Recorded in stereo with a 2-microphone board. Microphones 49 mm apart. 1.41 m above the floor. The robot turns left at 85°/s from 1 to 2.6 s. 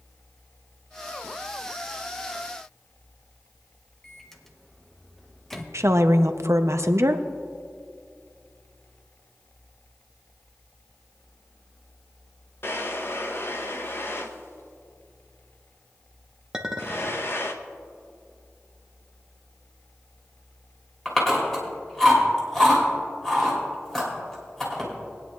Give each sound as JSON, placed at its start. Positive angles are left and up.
{"t": 4.0, "sound": "a microwave", "side_deg": 10, "distance_m": 0.9}
{"t": 5.7, "sound": "a woman speaking", "side_deg": -65, "distance_m": 0.6}
{"t": 12.6, "sound": "a drawer", "side_deg": 50, "distance_m": 0.9}
{"t": 16.5, "sound": "a clink", "side_deg": -10, "distance_m": 0.9}
{"t": 21.1, "sound": "chewing", "side_deg": 5, "distance_m": 3.0}